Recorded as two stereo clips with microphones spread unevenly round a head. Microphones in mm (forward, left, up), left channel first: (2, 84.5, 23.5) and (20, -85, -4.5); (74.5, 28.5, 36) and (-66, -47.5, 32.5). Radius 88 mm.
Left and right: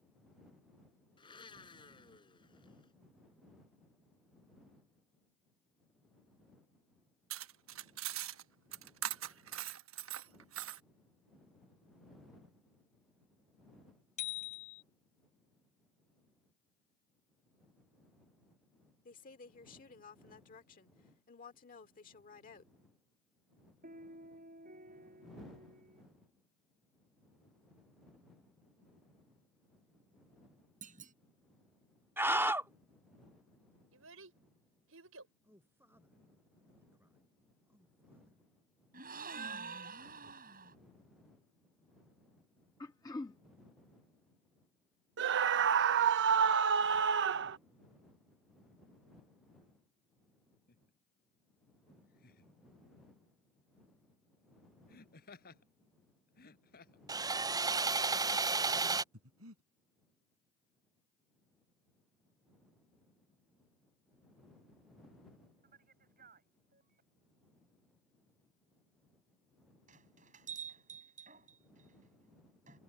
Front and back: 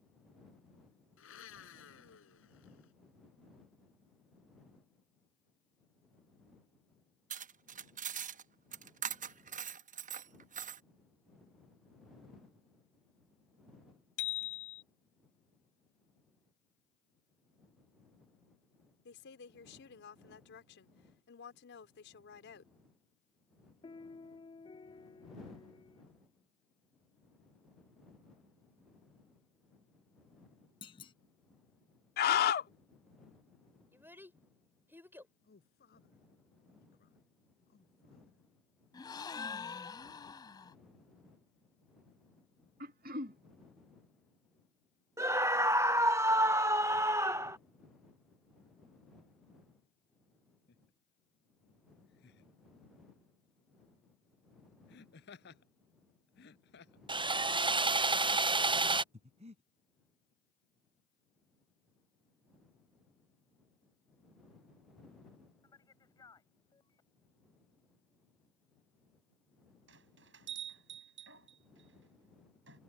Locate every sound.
1.2 s a blender: 35° left
7.3 s cutlery clinking: 105° right
14.2 s a bicycle bell: 45° left
19.1 s a woman speaking: 50° left
23.8 s a piano: 35° right
30.8 s a clunk: 35° right
32.2 s a scream: 5° right
33.9 s a child speaking: 75° right
35.4 s a man speaking: 5° right
38.9 s a gasp: 40° right
42.8 s throat clearing: 170° left
45.2 s a scream: 80° right
50.7 s laughter: 60° left
57.1 s sawing: 120° right
59.1 s breathing: 100° right
65.6 s a man speaking: 40° right
69.9 s a bell: 135° right